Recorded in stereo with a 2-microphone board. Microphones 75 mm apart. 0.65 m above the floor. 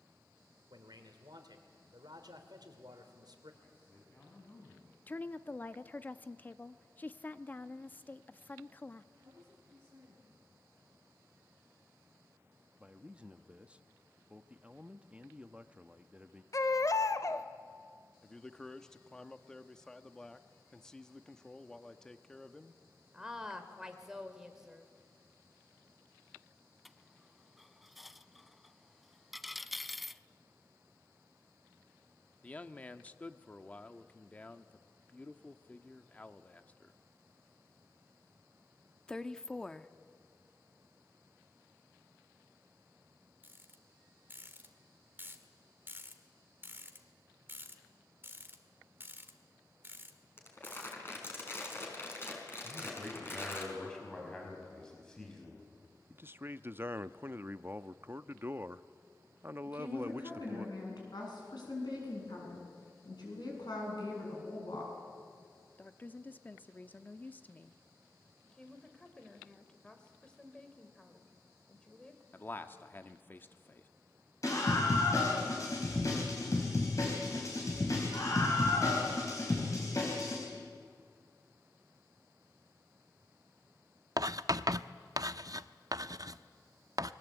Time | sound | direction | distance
0.7 | a man speaking | 70° right (ahead or behind) | 3 m
3.6 | a man speaking | 30° left (ahead or behind) | 4.5 m
5.1 | a woman speaking | 25° left (ahead or behind) | 0.7 m
9.1 | a man speaking | 30° right (ahead or behind) | 9 m
12.8 | a man speaking | 15° right (ahead or behind) | 0.8 m
16.5 | a baby crying | 50° left (ahead or behind) | 1.0 m
18.2 | a man speaking | 10° left (ahead or behind) | 0.9 m
23.1 | a woman speaking | 10° right (ahead or behind) | 2.5 m
26.9 | a dropped coin | centre (ahead or behind) | 0.6 m
32.4 | a man speaking | 20° left (ahead or behind) | 0.9 m
39.1 | a woman speaking | 10° left (ahead or behind) | 0.8 m
43.4 | a rattle | 30° right (ahead or behind) | 1.6 m
50.4 | crumpling | 35° left (ahead or behind) | 4.5 m
52.6 | a man speaking | 10° left (ahead or behind) | 5 m
56.1 | a man speaking | 30° right (ahead or behind) | 0.6 m
59.7 | a woman speaking | 70° left (ahead or behind) | 8 m
65.8 | a woman speaking | 25° left (ahead or behind) | 1.0 m
68.5 | a woman speaking | 10° left (ahead or behind) | 2.5 m
72.3 | a man speaking | 25° left (ahead or behind) | 1.2 m
74.4 | a scream | 50° left (ahead or behind) | 4 m
84.2 | writing | 55° right (ahead or behind) | 0.5 m